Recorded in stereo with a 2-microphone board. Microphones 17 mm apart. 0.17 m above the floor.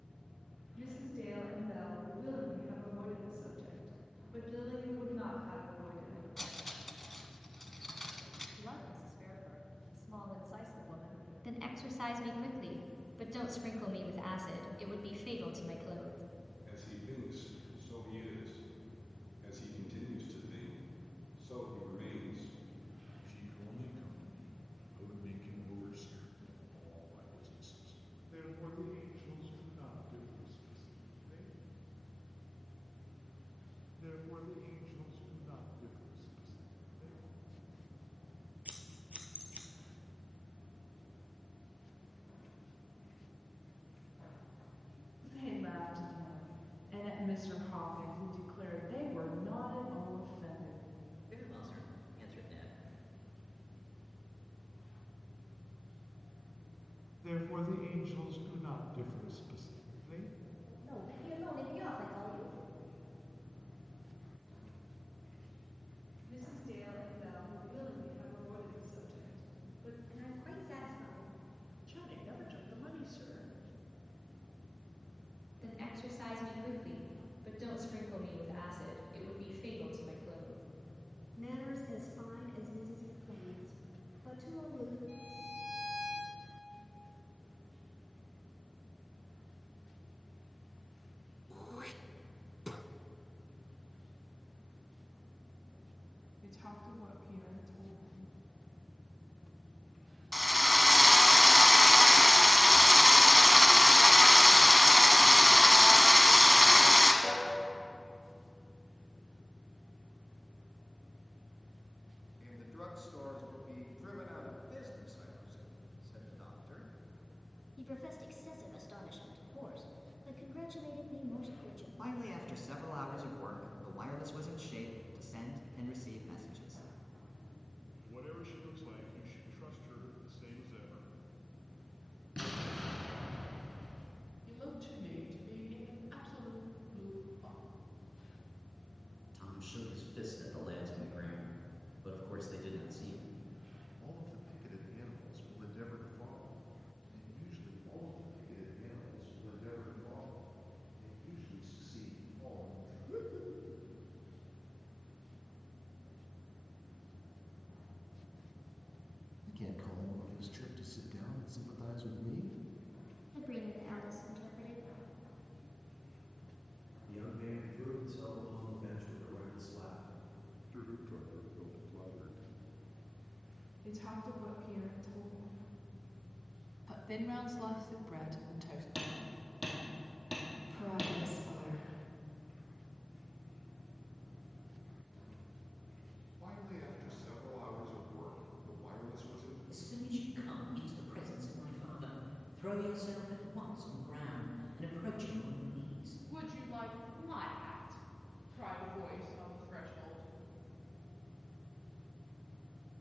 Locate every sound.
0.8 s a woman speaking: 55° right (ahead or behind), 3 m
6.4 s cutlery clinking: 15° left (ahead or behind), 0.8 m
8.6 s a woman speaking: 15° right (ahead or behind), 1.2 m
11.4 s a woman speaking: 20° right (ahead or behind), 1.1 m
16.7 s a man speaking: 35° right (ahead or behind), 3 m
23.2 s a man speaking: 30° left (ahead or behind), 1.8 m
28.3 s a man speaking: 55° right (ahead or behind), 2 m
34.0 s a man speaking: 45° right (ahead or behind), 1.3 m
38.6 s scissors: 80° right, 0.9 m
45.2 s a woman speaking: 5° right (ahead or behind), 2.5 m
51.3 s a man speaking: 30° right (ahead or behind), 2.5 m
57.2 s a man speaking: 25° right (ahead or behind), 1.2 m
60.7 s a woman speaking: 50° right (ahead or behind), 2.5 m
66.3 s a woman speaking: 50° right (ahead or behind), 4 m
70.1 s a woman speaking: 15° left (ahead or behind), 3 m
71.9 s a woman speaking: 50° right (ahead or behind), 2.5 m
75.6 s a woman speaking: 30° right (ahead or behind), 3.5 m
81.4 s a woman speaking: 10° right (ahead or behind), 1.1 m
85.1 s a violin: 55° right (ahead or behind), 4 m
91.5 s throat clearing: 20° right (ahead or behind), 0.5 m
96.4 s a woman speaking: 5° right (ahead or behind), 1.3 m
100.3 s a drill: 15° right (ahead or behind), 0.7 m
107.2 s a piano: 50° right (ahead or behind), 3 m
112.4 s a man speaking: 30° left (ahead or behind), 1.6 m
117.8 s a woman speaking: 10° left (ahead or behind), 1.4 m
122.0 s a man speaking: 25° left (ahead or behind), 1.2 m
128.0 s a man speaking: 35° right (ahead or behind), 1.5 m
132.4 s an explosion: 50° left (ahead or behind), 1.2 m
134.4 s a woman speaking: 45° left (ahead or behind), 2.5 m
139.3 s a man speaking: 5° right (ahead or behind), 2 m
144.0 s a man speaking: 45° left (ahead or behind), 1.8 m
147.8 s a man speaking: 10° right (ahead or behind), 3.5 m
153.1 s laughter: 35° right (ahead or behind), 1.5 m
159.5 s a man speaking: 5° right (ahead or behind), 1.0 m
163.3 s a woman speaking: 40° left (ahead or behind), 1.9 m
167.1 s a man speaking: centre (ahead or behind), 3.5 m
170.7 s a man speaking: 35° right (ahead or behind), 1.3 m
173.8 s a woman speaking: 5° right (ahead or behind), 1.8 m
176.9 s a woman speaking: 5° left (ahead or behind), 1.0 m
178.9 s hammering: 10° left (ahead or behind), 2.5 m
180.7 s a woman speaking: 5° left (ahead or behind), 1.3 m
186.4 s a man speaking: 5° right (ahead or behind), 3 m
189.7 s a man speaking: 20° right (ahead or behind), 3.5 m
196.3 s a woman speaking: 50° right (ahead or behind), 2.5 m